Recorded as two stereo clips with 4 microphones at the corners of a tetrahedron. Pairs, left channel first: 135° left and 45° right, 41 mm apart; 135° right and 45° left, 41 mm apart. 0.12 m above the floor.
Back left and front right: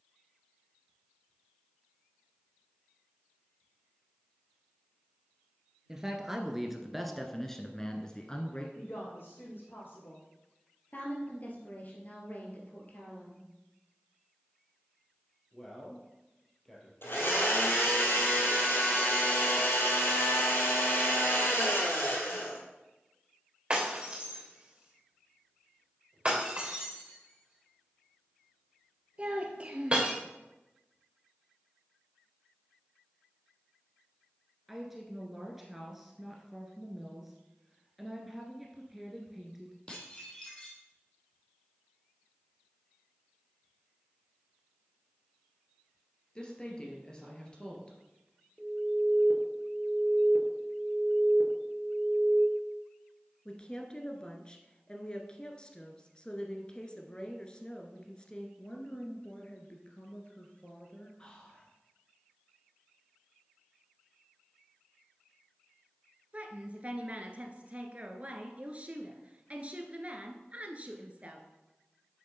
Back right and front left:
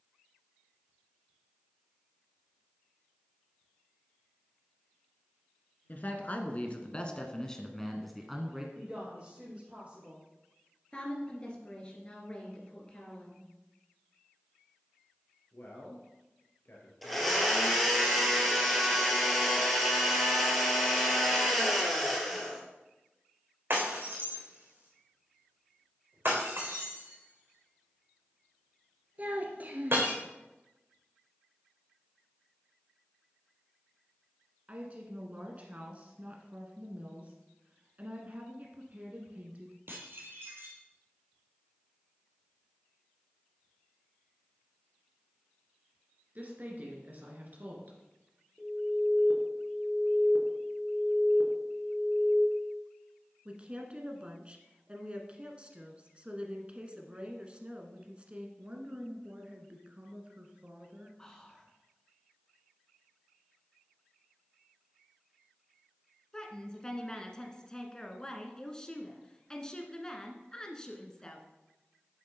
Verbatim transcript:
In fact, I believe that the best definition of man is the ungrateful. Be gone as soon as possible. Famine and desperation now reigned at Port Caroline. Well, get it. I have taken a large house not far from the mills, and I am having it prepared and painted. This they did as I have told. We camped in a bunch, and we have camp stoves so that in case of rain or snow, we can stay. Wondering what had become of her father. Threatens if any man attempts to take her away, he'll shoot her, and shoot the man, and shoot himself.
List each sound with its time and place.
5.9 s a man speaking: 120° right, 1.4 m; by 8.7 s 110° left, 1.1 m
8.8 s a woman speaking: 105° left, 5 m
10.9 s a woman speaking: 170° left, 2.5 m
15.5 s a man speaking: 145° right, 3 m
17.0 s a blender: 140° left, 2.5 m
23.7 s breaking glass: 15° left, 3.5 m
29.2 s a child speaking: 5° left, 1.7 m
34.7 s a woman speaking: 35° left, 1.3 m
39.9 s dishes clattering: 70° left, 2.5 m
46.4 s a woman speaking: 70° left, 2.5 m
48.6 s an alarm: 45° right, 2 m
53.5 s a woman speaking: 85° left, 1.3 m
58.6 s a woman speaking: 90° left, 1.5 m
61.2 s whispering: 170° left, 1.2 m
66.3 s a woman speaking: 70° right, 1.3 m